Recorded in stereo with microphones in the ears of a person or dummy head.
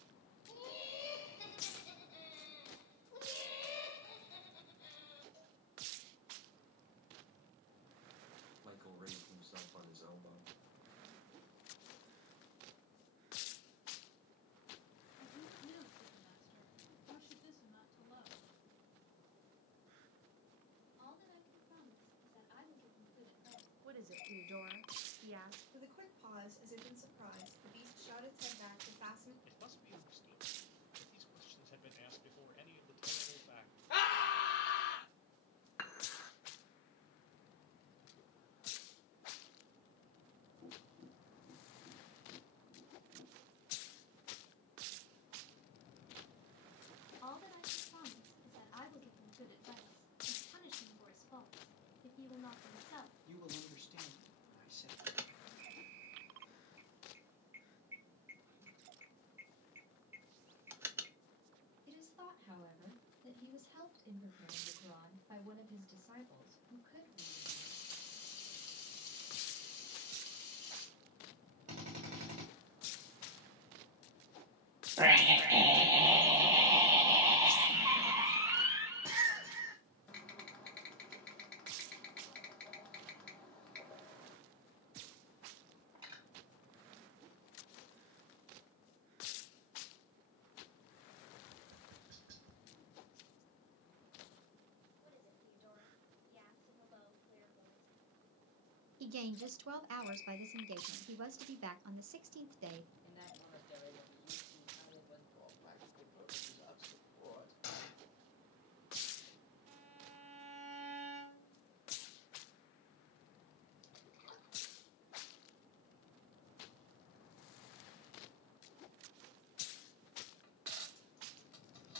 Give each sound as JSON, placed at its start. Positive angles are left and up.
{"t": 0.5, "sound": "laughter", "side_deg": 20, "distance_m": 1.6}
{"t": 5.3, "sound": "a cowbell", "side_deg": -5, "distance_m": 3.0}
{"t": 8.6, "sound": "a man speaking", "side_deg": -25, "distance_m": 1.0}
{"t": 15.2, "sound": "a woman speaking", "side_deg": 20, "distance_m": 3.0}
{"t": 21.0, "sound": "a woman speaking", "side_deg": 15, "distance_m": 3.5}
{"t": 23.8, "sound": "a woman speaking", "side_deg": -65, "distance_m": 0.6}
{"t": 25.7, "sound": "a woman speaking", "side_deg": -35, "distance_m": 1.8}
{"t": 29.4, "sound": "a man speaking", "side_deg": 40, "distance_m": 1.1}
{"t": 33.9, "sound": "a scream", "side_deg": 60, "distance_m": 0.6}
{"t": 35.8, "sound": "dishes clattering", "side_deg": 15, "distance_m": 1.1}
{"t": 40.6, "sound": "tapping", "side_deg": 0, "distance_m": 3.0}
{"t": 47.2, "sound": "a woman speaking", "side_deg": 15, "distance_m": 1.6}
{"t": 53.2, "sound": "a man speaking", "side_deg": 15, "distance_m": 3.0}
{"t": 55.0, "sound": "an alarm", "side_deg": -15, "distance_m": 0.6}
{"t": 61.9, "sound": "a woman speaking", "side_deg": -15, "distance_m": 2.5}
{"t": 67.2, "sound": "frying", "side_deg": 20, "distance_m": 3.5}
{"t": 71.7, "sound": "a drill", "side_deg": -40, "distance_m": 2.0}
{"t": 75.0, "sound": "a scream", "side_deg": -15, "distance_m": 0.5}
{"t": 80.1, "sound": "typing on a keyboard", "side_deg": 5, "distance_m": 1.2}
{"t": 86.0, "sound": "cutlery clinking", "side_deg": -25, "distance_m": 2.0}
{"t": 91.5, "sound": "tapping", "side_deg": -75, "distance_m": 0.5}
{"t": 95.0, "sound": "a woman speaking", "side_deg": -10, "distance_m": 3.0}
{"t": 99.0, "sound": "a woman speaking", "side_deg": -85, "distance_m": 0.5}
{"t": 103.0, "sound": "a man speaking", "side_deg": 25, "distance_m": 3.0}
{"t": 105.3, "sound": "a man speaking", "side_deg": 20, "distance_m": 2.5}
{"t": 107.6, "sound": "a gunshot", "side_deg": 80, "distance_m": 0.7}
{"t": 109.7, "sound": "a violin", "side_deg": -35, "distance_m": 0.7}
{"t": 113.8, "sound": "a splash", "side_deg": 45, "distance_m": 1.3}
{"t": 120.4, "sound": "a dropped coin", "side_deg": -10, "distance_m": 2.5}